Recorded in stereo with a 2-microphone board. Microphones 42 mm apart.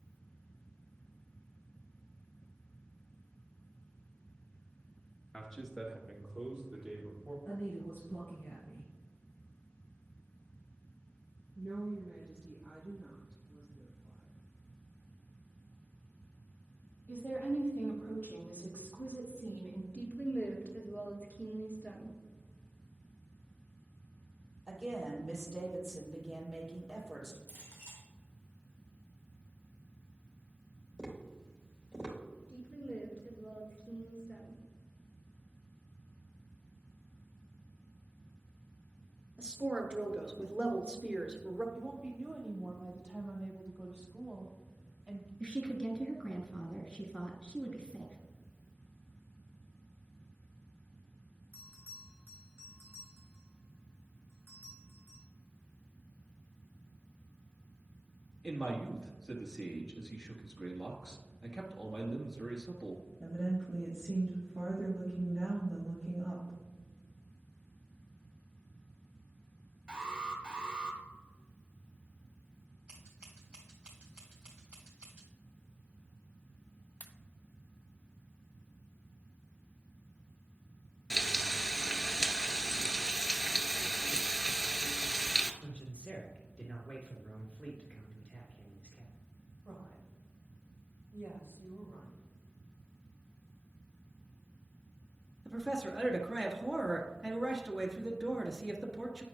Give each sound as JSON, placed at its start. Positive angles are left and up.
{"t": 5.3, "sound": "a man speaking", "side_deg": 20, "distance_m": 1.1}
{"t": 7.5, "sound": "a woman speaking", "side_deg": 50, "distance_m": 2.5}
{"t": 11.6, "sound": "a woman speaking", "side_deg": -30, "distance_m": 2.5}
{"t": 17.1, "sound": "a woman speaking", "side_deg": 35, "distance_m": 3.5}
{"t": 19.9, "sound": "a woman speaking", "side_deg": 30, "distance_m": 1.9}
{"t": 24.7, "sound": "a woman speaking", "side_deg": -5, "distance_m": 3.5}
{"t": 27.5, "sound": "a clink", "side_deg": 45, "distance_m": 3.0}
{"t": 31.0, "sound": "tapping", "side_deg": -15, "distance_m": 3.5}
{"t": 32.5, "sound": "a woman speaking", "side_deg": 30, "distance_m": 1.7}
{"t": 39.4, "sound": "a woman speaking", "side_deg": -25, "distance_m": 1.1}
{"t": 41.8, "sound": "a woman speaking", "side_deg": -20, "distance_m": 2.5}
{"t": 45.4, "sound": "a woman speaking", "side_deg": 20, "distance_m": 1.4}
{"t": 51.5, "sound": "a bell", "side_deg": 60, "distance_m": 2.5}
{"t": 58.4, "sound": "a man speaking", "side_deg": 10, "distance_m": 1.6}
{"t": 63.2, "sound": "a woman speaking", "side_deg": 0, "distance_m": 2.5}
{"t": 69.9, "sound": "an alarm", "side_deg": -20, "distance_m": 1.8}
{"t": 72.9, "sound": "scissors", "side_deg": -20, "distance_m": 3.0}
{"t": 77.0, "sound": "a pop", "side_deg": 45, "distance_m": 0.6}
{"t": 81.1, "sound": "frying", "side_deg": 15, "distance_m": 0.5}
{"t": 85.6, "sound": "a man speaking", "side_deg": 30, "distance_m": 1.3}
{"t": 89.7, "sound": "a woman speaking", "side_deg": 60, "distance_m": 3.0}
{"t": 95.5, "sound": "a man speaking", "side_deg": 0, "distance_m": 1.3}